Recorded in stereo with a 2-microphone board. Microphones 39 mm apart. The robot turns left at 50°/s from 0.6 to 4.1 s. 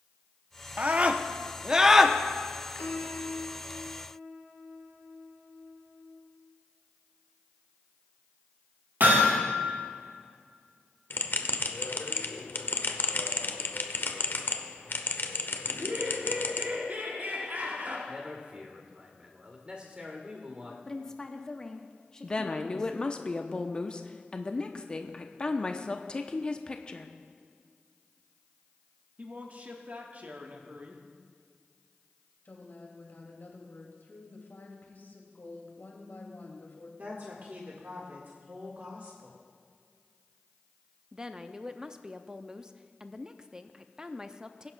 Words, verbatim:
Ah! Ah! Necessary, we will want. But in spite of the rain, she Then I knew it must be a bull moose, and the next thing I found myself taking his picture. He won't shift that chair in a hurry. Shovelman without another word threw the five pieces of gold one by one before. That's Rakhi the prophet's whole gospel. Then I knew it must be a bull moose, and the next thing I found myself taking.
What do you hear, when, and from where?
0.8 s a scream: 105° right, 0.8 m; by 2.2 s 175° right, 0.8 m
2.8 s a piano: 110° left, 5 m; by 6.2 s 45° left, 5 m
9.0 s hammering: 60° right (ahead or behind), 3.5 m
11.1 s a bell: 60° left (ahead or behind), 0.8 m
15.7 s laughter: 50° right (ahead or behind), 2.5 m
18.1 s a man speaking: 25° right (ahead or behind), 2.5 m
20.9 s a woman speaking: 20° left (ahead or behind), 1.1 m
22.2 s a woman speaking: 25° left (ahead or behind), 0.7 m
29.2 s a man speaking: 45° right (ahead or behind), 1.2 m
32.5 s a woman speaking: 60° left (ahead or behind), 2.5 m
37.0 s a woman speaking: 50° right (ahead or behind), 1.7 m
41.1 s a woman speaking: 15° right (ahead or behind), 0.5 m